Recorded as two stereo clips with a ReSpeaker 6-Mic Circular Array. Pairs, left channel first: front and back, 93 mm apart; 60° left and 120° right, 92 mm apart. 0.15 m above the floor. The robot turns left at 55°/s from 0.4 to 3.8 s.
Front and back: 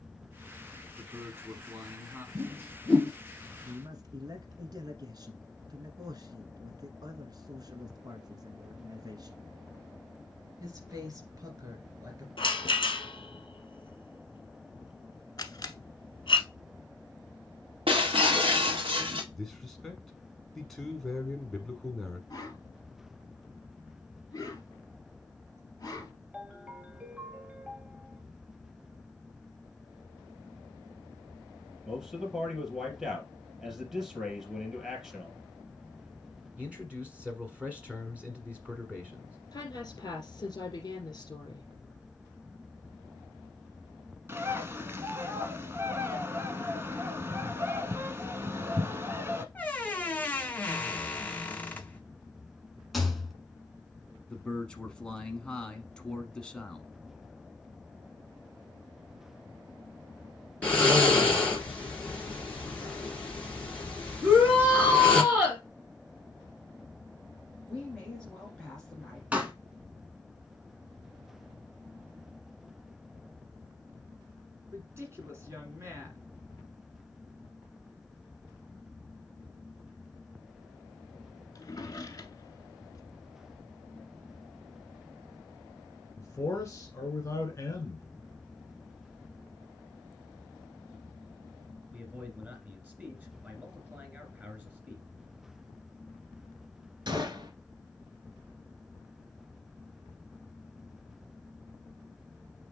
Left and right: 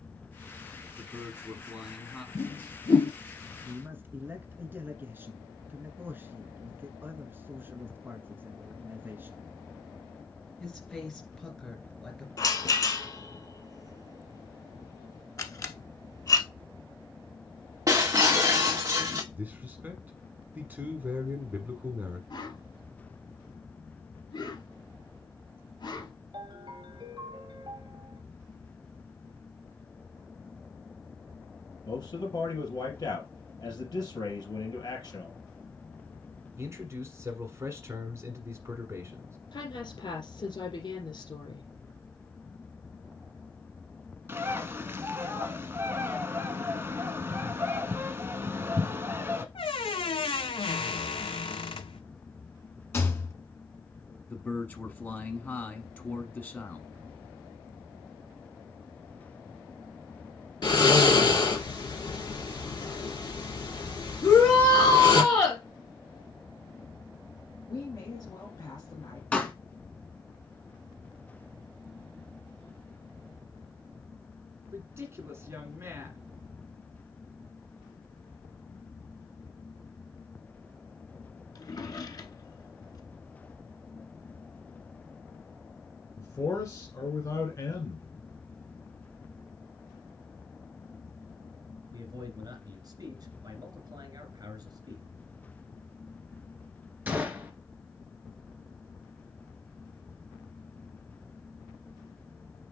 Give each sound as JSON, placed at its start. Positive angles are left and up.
{"t": 0.9, "sound": "a man speaking", "azimuth_deg": -140, "distance_m": 1.5}
{"t": 2.4, "sound": "a whoosh", "azimuth_deg": 115, "distance_m": 2.5}
{"t": 3.6, "sound": "a man speaking", "azimuth_deg": -170, "distance_m": 1.5}
{"t": 10.6, "sound": "a woman speaking", "azimuth_deg": 140, "distance_m": 2.5}
{"t": 12.4, "sound": "a rattle", "azimuth_deg": 15, "distance_m": 1.5}
{"t": 15.4, "sound": "a camera shutter", "azimuth_deg": 25, "distance_m": 1.0}
{"t": 17.9, "sound": "breaking glass", "azimuth_deg": -170, "distance_m": 2.5}
{"t": 19.3, "sound": "a man speaking", "azimuth_deg": -85, "distance_m": 1.1}
{"t": 22.3, "sound": "a whoosh", "azimuth_deg": 45, "distance_m": 3.5}
{"t": 26.3, "sound": "a ringtone", "azimuth_deg": -115, "distance_m": 1.8}
{"t": 31.9, "sound": "a man speaking", "azimuth_deg": 90, "distance_m": 3.5}
{"t": 36.6, "sound": "a man speaking", "azimuth_deg": -115, "distance_m": 1.5}
{"t": 39.5, "sound": "a woman speaking", "azimuth_deg": 40, "distance_m": 3.5}
{"t": 44.3, "sound": "a bird", "azimuth_deg": -150, "distance_m": 0.8}
{"t": 49.5, "sound": "a squeak", "azimuth_deg": 70, "distance_m": 0.6}
{"t": 52.9, "sound": "a rattle", "azimuth_deg": 90, "distance_m": 1.4}
{"t": 54.3, "sound": "a man speaking", "azimuth_deg": 60, "distance_m": 1.1}
{"t": 60.6, "sound": "snoring", "azimuth_deg": 70, "distance_m": 3.0}
{"t": 64.2, "sound": "a shout", "azimuth_deg": 105, "distance_m": 2.5}
{"t": 67.7, "sound": "a woman speaking", "azimuth_deg": 80, "distance_m": 1.9}
{"t": 69.3, "sound": "a pop", "azimuth_deg": 120, "distance_m": 1.6}
{"t": 74.7, "sound": "a woman speaking", "azimuth_deg": -155, "distance_m": 1.9}
{"t": 81.5, "sound": "a drawer", "azimuth_deg": 35, "distance_m": 0.9}
{"t": 86.2, "sound": "a man speaking", "azimuth_deg": 35, "distance_m": 1.5}
{"t": 91.9, "sound": "a man speaking", "azimuth_deg": -115, "distance_m": 2.0}
{"t": 97.1, "sound": "a gunshot", "azimuth_deg": 170, "distance_m": 1.6}